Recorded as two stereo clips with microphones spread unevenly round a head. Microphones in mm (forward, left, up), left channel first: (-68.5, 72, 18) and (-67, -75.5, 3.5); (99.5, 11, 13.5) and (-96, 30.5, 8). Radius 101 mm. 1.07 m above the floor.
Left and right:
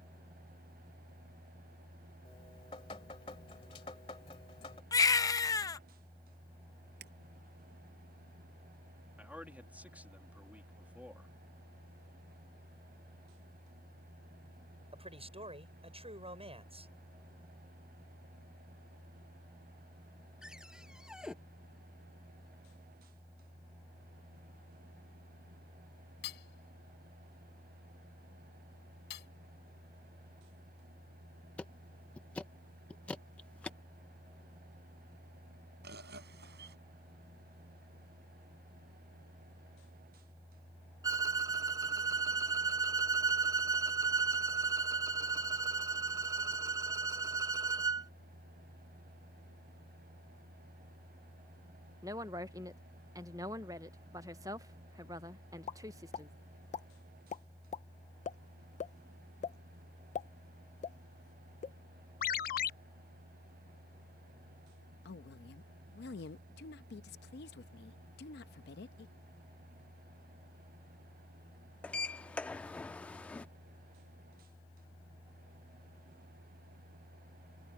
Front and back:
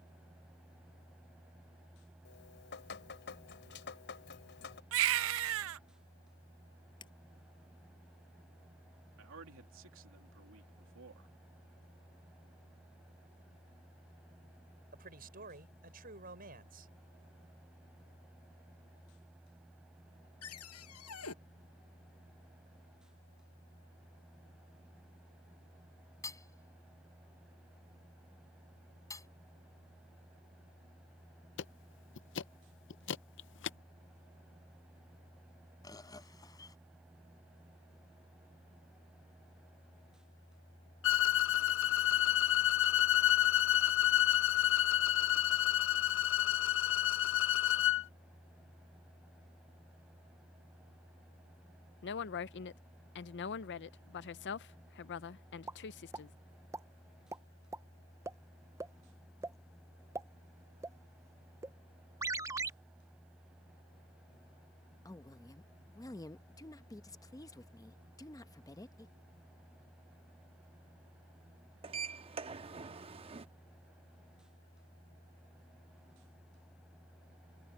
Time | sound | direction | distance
2.2 | dripping | 25° left | ?
4.9 | a baby crying | 160° left | ?
7.0 | breaking glass | 75° right | ?
9.2 | a man speaking | 170° right | ?
14.9 | a man speaking | 135° right | ?
20.4 | a cupboard door | straight ahead | ?
26.2 | hammering | 70° left | ?
31.6 | ticking | 5° left | ?
35.8 | a bird | 80° right | ?
41.0 | a violin | 20° right | ?
52.0 | a woman speaking | 25° right | ?
55.7 | a pop | 105° left | ?
62.2 | a ringtone | 100° left | ?
65.0 | a woman speaking | 65° left | ?
71.8 | a sliding door | 150° left | ?